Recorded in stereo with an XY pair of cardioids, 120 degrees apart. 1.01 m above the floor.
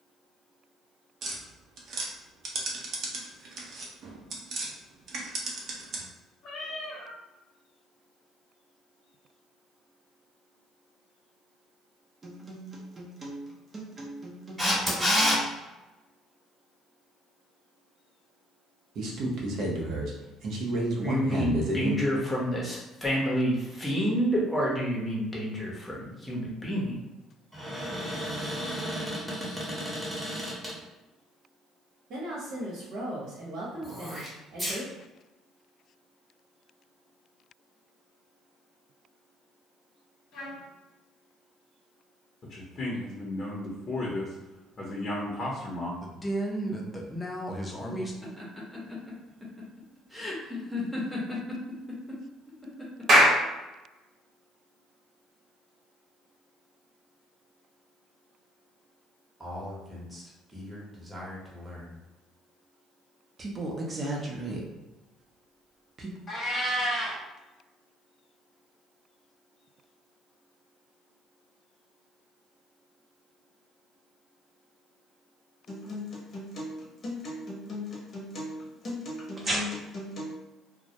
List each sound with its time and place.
1.2 s tapping: 55° right, 0.6 m
6.4 s a cat meowing: 55° left, 0.6 m
12.2 s a guitar: 25° right, 0.6 m
14.6 s a camera shutter: 10° right, 1.2 m
18.9 s a man speaking: 65° right, 0.7 m
21.0 s a man speaking: 10° left, 0.7 m
27.5 s a cupboard door: 5° right, 0.9 m
32.1 s a woman speaking: 70° right, 0.9 m
33.8 s throat clearing: 5° right, 1.1 m
40.3 s a trumpet: 65° left, 1.0 m
42.4 s a man speaking: 40° left, 0.7 m
46.0 s a man speaking: 15° left, 0.5 m
48.2 s laughter: 5° left, 0.8 m
53.1 s a clap: 50° right, 0.9 m
59.4 s a man speaking: 5° right, 0.9 m
63.4 s a woman speaking: 30° right, 0.6 m
66.3 s a cat meowing: 25° left, 0.8 m
75.7 s a guitar: 40° left, 0.8 m
79.4 s tearing paper: 30° right, 0.6 m